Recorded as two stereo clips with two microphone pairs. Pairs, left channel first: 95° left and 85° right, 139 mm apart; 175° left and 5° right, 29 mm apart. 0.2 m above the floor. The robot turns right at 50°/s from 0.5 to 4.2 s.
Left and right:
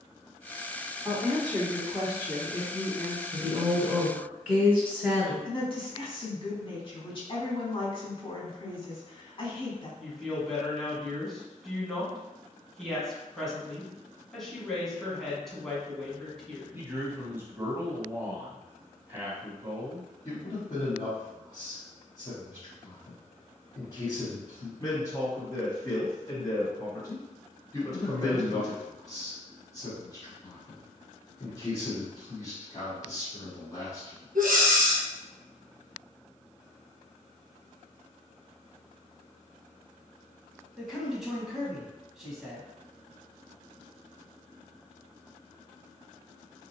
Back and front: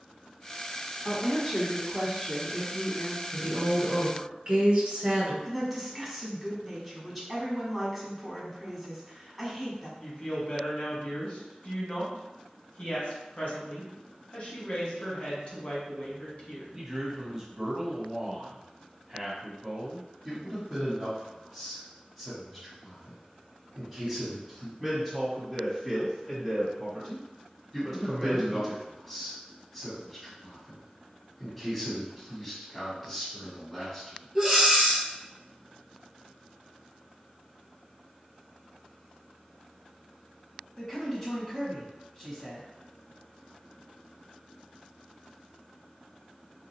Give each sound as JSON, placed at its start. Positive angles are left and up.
{"t": 1.1, "sound": "a woman speaking", "azimuth_deg": 10, "distance_m": 1.7}
{"t": 3.3, "sound": "a woman speaking", "azimuth_deg": -55, "distance_m": 1.3}
{"t": 5.4, "sound": "a woman speaking", "azimuth_deg": 85, "distance_m": 1.2}
{"t": 10.0, "sound": "a woman speaking", "azimuth_deg": -175, "distance_m": 1.4}
{"t": 16.7, "sound": "a man speaking", "azimuth_deg": -45, "distance_m": 1.0}
{"t": 20.2, "sound": "a man speaking", "azimuth_deg": 90, "distance_m": 1.2}
{"t": 24.8, "sound": "a man speaking", "azimuth_deg": 105, "distance_m": 1.1}
{"t": 27.7, "sound": "a man speaking", "azimuth_deg": 85, "distance_m": 1.4}
{"t": 34.4, "sound": "breathing", "azimuth_deg": -85, "distance_m": 1.3}
{"t": 40.8, "sound": "a man speaking", "azimuth_deg": -165, "distance_m": 1.3}